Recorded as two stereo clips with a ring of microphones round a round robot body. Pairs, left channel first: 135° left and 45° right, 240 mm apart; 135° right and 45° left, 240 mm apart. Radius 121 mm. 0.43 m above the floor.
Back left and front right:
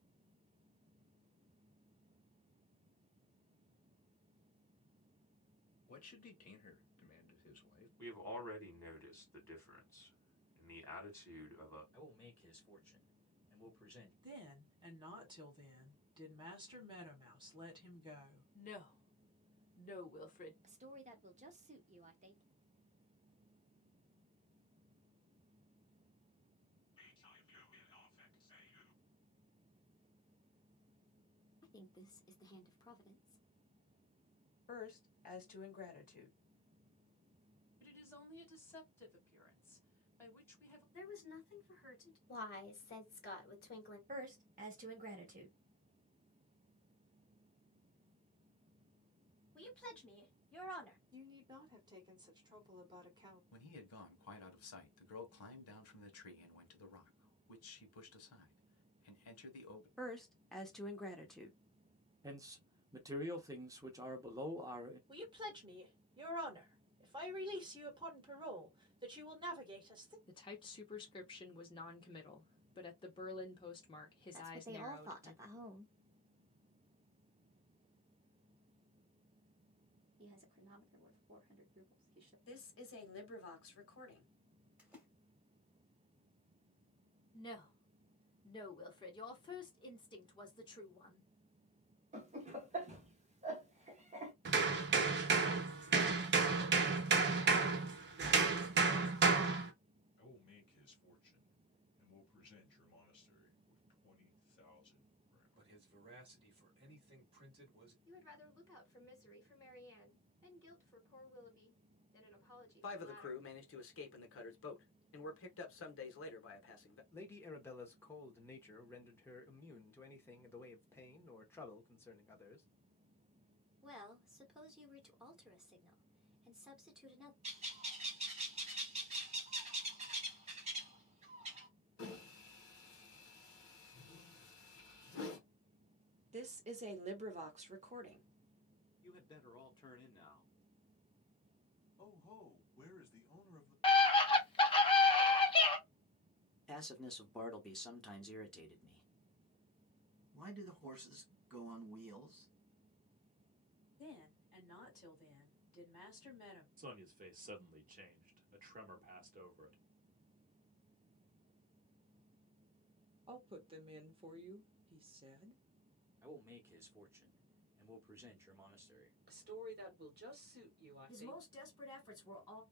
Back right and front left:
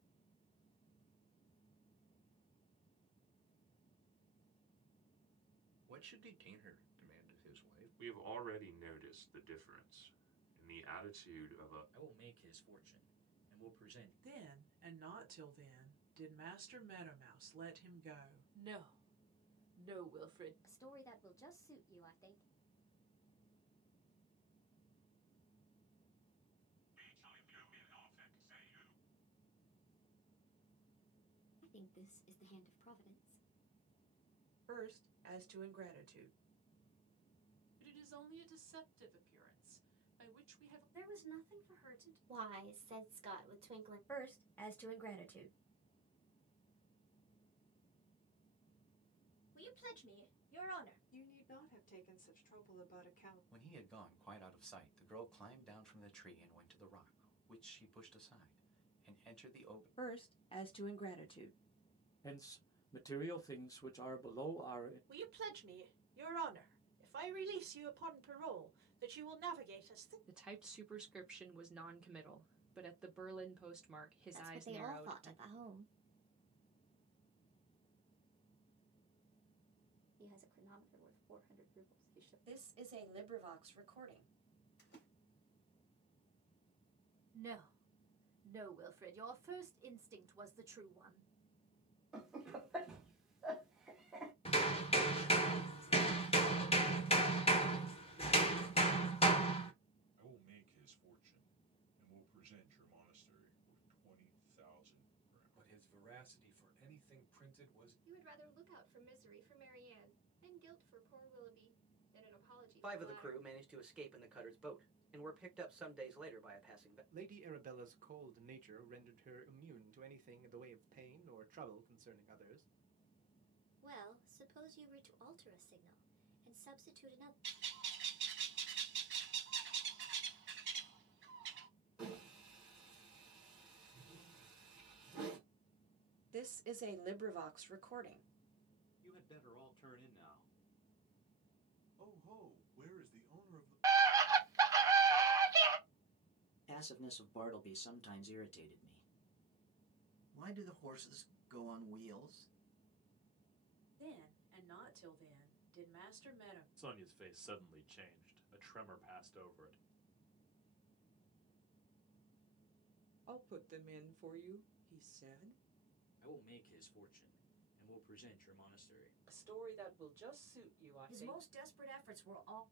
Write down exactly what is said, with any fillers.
What should detain her? Demanded his wife. We have already noticed the difference in the attitude of a... I will make his fortune, and will present... Then, and not till then, did Master Meadow Mouse let him go. No. No, Wilfred. A story that will just suit you, I think. I think this is the hand of Providence. First, as to ingratitude. But it is only a deceptive appearance, by which we have... There was nothing for her to do. Wise, said Scott with twinkling. First, as to ingratitude. Will you pledge me your honor? You need not have taken such trouble about a cow. When he had gone quite out of sight, the girl climbed down from the tree and went to the rock, which she pushed aside, and entered the open... First, as to ingratitude. Hence, material things which are below our... Will you pledge me your honor, if I release you upon parole, that you will navigate us... The typed superscription was non-committal, but at the Berlin postmark, his That's eyes narrowed. That's what they all thought at home. He has a chronometer worth four hundred rubles. He should... This is a LibriVox recording. No. No, Wilfred, your first instinct was the true one. I will make his fortune, and will present your monastery with twenty thousand. But his veracity for anything printed was... You would rather look out for misery for Marianne, and guilt for poor Willoughby, than an apology. Five of the crew managed to escape in the cutter's boat, and were picked up some days later by a passing vessel. Lady Arabella's cold nature rendered her immune to anything in the way of pain or trouble concerning others. Well, suppose you were to alter a signal, and substitute another... This is a LibriVox recording. You had better all turn in now. Oh ho, where is the owner of the... Passiveness of Bartleby sometimes irritated me. Why do the horses go on wheels? Then, and not till then, did Master Meadow... Sonia's face suddenly changed. A tremor passed over it. I'll put them in for you, he said. I will make his fortune, and will present your monastery. A story that will just suit you, I His think. His most desperate efforts were all...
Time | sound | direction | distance
5.9 | a man speaking | 80° left | 1.4 m
8.0 | a man speaking | 60° left | 1.8 m
11.9 | a man speaking | 60° left | 2 m
14.2 | a woman speaking | 15° left | 1.6 m
18.6 | a woman speaking | 105° left | 0.9 m
20.6 | a woman speaking | 70° right | 0.8 m
27.0 | whispering | 120° left | 1.0 m
31.6 | a woman speaking | 165° right | 0.8 m
34.7 | a woman speaking | 85° left | 1.6 m
37.8 | a woman speaking | 55° left | 1.7 m
40.9 | a woman speaking | 125° left | 2 m
42.3 | a woman speaking | 105° left | 1.8 m
44.1 | a woman speaking | 60° right | 1.3 m
49.5 | a woman speaking | 145° right | 1.4 m
51.1 | a woman speaking | 105° right | 1.1 m
53.5 | a man speaking | 140° left | 1.4 m
60.0 | a woman speaking | 140° right | 0.8 m
62.2 | a man speaking | 90° right | 0.7 m
65.1 | a woman speaking | 20° left | 1.2 m
70.3 | a woman speaking | 125° left | 0.7 m
74.3 | a woman speaking | 20° left | 0.7 m
80.2 | a woman speaking | 25° right | 1.4 m
82.5 | a woman speaking | 110° left | 1.6 m
84.8 | a splash | 125° right | 1.3 m
87.3 | a woman speaking | 105° left | 1.0 m
92.1 | laughter | 40° right | 1.0 m
94.5 | hammering | 75° right | 0.7 m
100.2 | a man speaking | 100° left | 1.8 m
105.5 | a man speaking | 65° right | 1.5 m
108.0 | a woman speaking | 60° left | 2 m
112.8 | a man speaking | 130° left | 1.1 m
117.1 | a man speaking | 65° left | 0.9 m
123.8 | a woman speaking | 40° left | 1.4 m
127.4 | a bird | 15° left | 1.3 m
132.0 | a whoosh | 130° left | 1.8 m
136.3 | a woman speaking | 5° left | 1.0 m
139.0 | a man speaking | straight behind | 0.8 m
142.0 | a man speaking | 70° left | 1.4 m
143.8 | a scream | 100° left | 0.9 m
146.7 | a man speaking | 140° right | 1.0 m
150.3 | a man speaking | 50° left | 1.7 m
154.0 | a woman speaking | 80° left | 1.7 m
156.8 | a man speaking | 40° right | 1.0 m
163.3 | a woman speaking | 10° left | 0.9 m
166.2 | a man speaking | 115° right | 1.0 m
169.3 | a woman speaking | 30° right | 1.5 m
171.1 | a woman speaking | 65° left | 2 m